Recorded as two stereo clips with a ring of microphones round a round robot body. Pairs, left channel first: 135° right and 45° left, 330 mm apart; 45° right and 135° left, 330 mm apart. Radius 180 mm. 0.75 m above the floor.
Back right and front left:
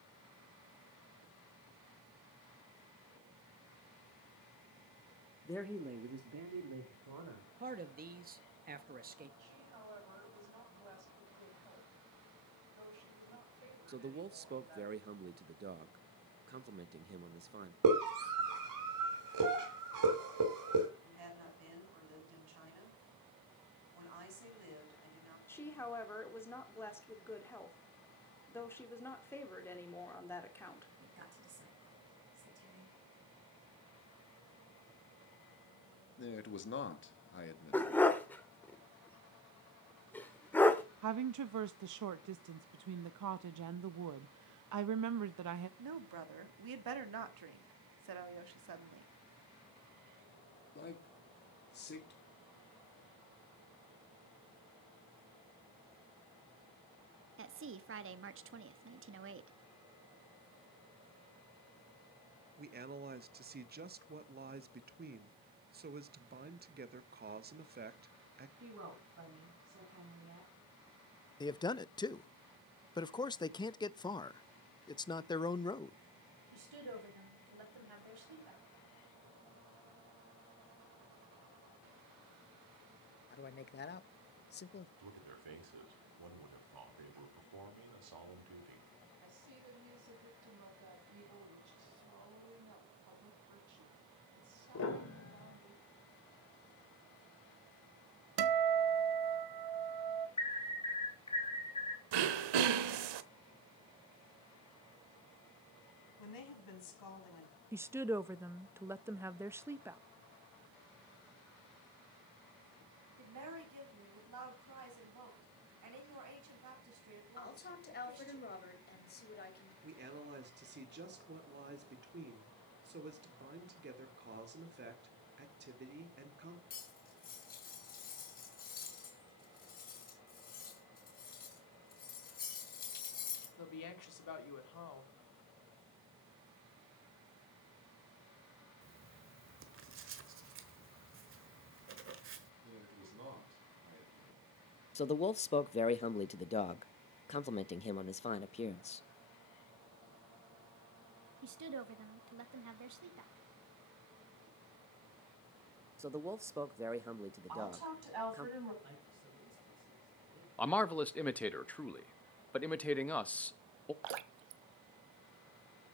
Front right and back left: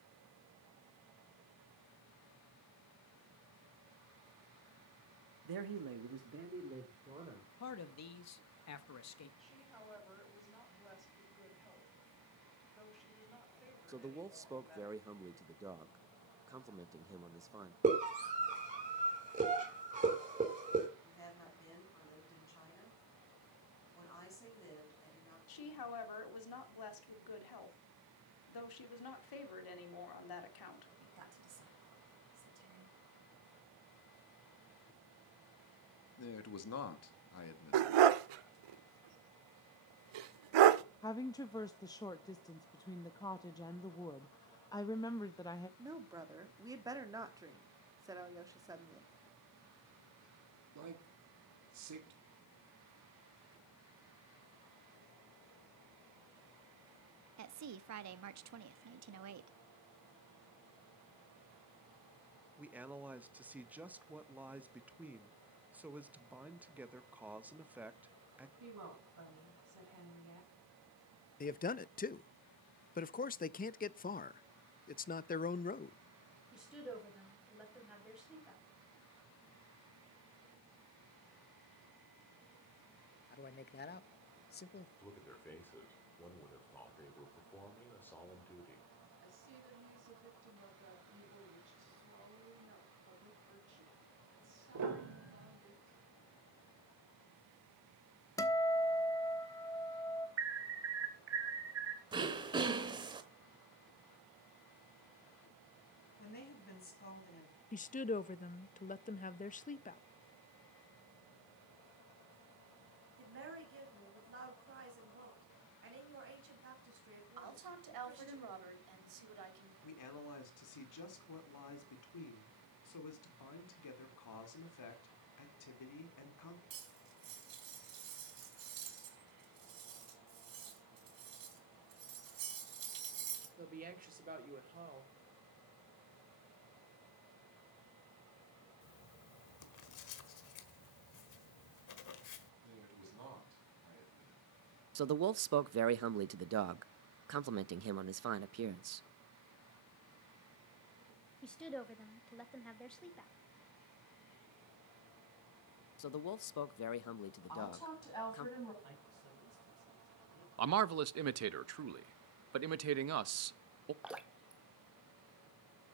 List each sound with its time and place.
5.5 s a man speaking: 150° left, 1.2 m; by 7.5 s 55° left, 3 m
7.6 s a man speaking: 15° right, 0.9 m
9.4 s a woman speaking: 45° left, 6.5 m
13.9 s a man speaking: 65° left, 0.5 m
17.8 s a scream: 70° left, 3.5 m
21.0 s a woman speaking: 35° left, 6.5 m
25.5 s a woman speaking: 50° right, 2.5 m
31.0 s a woman speaking: 105° left, 5 m
36.2 s a man speaking: 85° right, 1.3 m
37.7 s a dog barking: 140° left, 0.7 m
41.0 s a woman speaking: 30° left, 0.6 m
45.8 s a woman speaking: 55° left, 1.6 m
50.8 s a man speaking: 165° left, 1.6 m
57.4 s a woman speaking: 95° left, 0.9 m
62.6 s a man speaking: 55° left, 0.8 m
68.6 s a woman speaking: 95° left, 5.5 m
71.4 s a man speaking: 70° right, 0.5 m
76.5 s a woman speaking: 45° left, 6 m
83.3 s a man speaking: 90° right, 0.8 m
85.0 s a man speaking: 40° left, 3 m
89.2 s a woman speaking: 80° left, 5.5 m
94.7 s a piano: 175° left, 3.5 m
98.4 s a guitar: 35° left, 1.0 m
100.4 s an alarm: 160° left, 2 m
102.1 s throat clearing: 60° left, 0.8 m
106.2 s a woman speaking: 110° right, 5.5 m
107.7 s a woman speaking: 25° right, 0.6 m
113.2 s a woman speaking: 80° left, 5.5 m
117.4 s a woman speaking: 165° left, 3.5 m
119.8 s a man speaking: 15° right, 2.0 m
126.7 s cutlery clinking: 160° left, 3.5 m
133.6 s a woman speaking: 160° right, 2.5 m
138.8 s writing: 10° right, 1.4 m
142.6 s a man speaking: 100° left, 6 m
144.9 s a man speaking: 160° left, 0.6 m
151.4 s a woman speaking: 40° left, 1.3 m
156.0 s a man speaking: 35° right, 0.6 m
157.5 s a woman speaking: 35° left, 7 m
158.8 s a man speaking: 100° left, 4.5 m
160.6 s a man speaking: 140° left, 0.7 m
164.0 s dripping: 50° left, 0.6 m